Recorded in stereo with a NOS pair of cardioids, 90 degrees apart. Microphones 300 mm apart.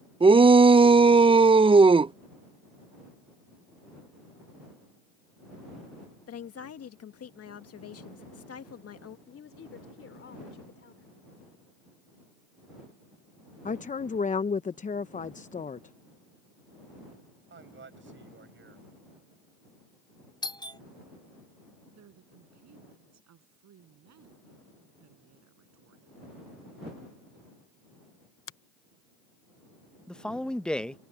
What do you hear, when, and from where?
0.2 s a shout: 15° right
6.3 s a woman speaking: 55° left
9.3 s a woman speaking: 45° left
13.7 s a woman speaking: 25° left
17.5 s a man speaking: 40° right
20.4 s a doorbell: 15° left
21.9 s a woman speaking: 65° right
28.5 s a finger snap: 45° left
30.1 s a man speaking: 5° left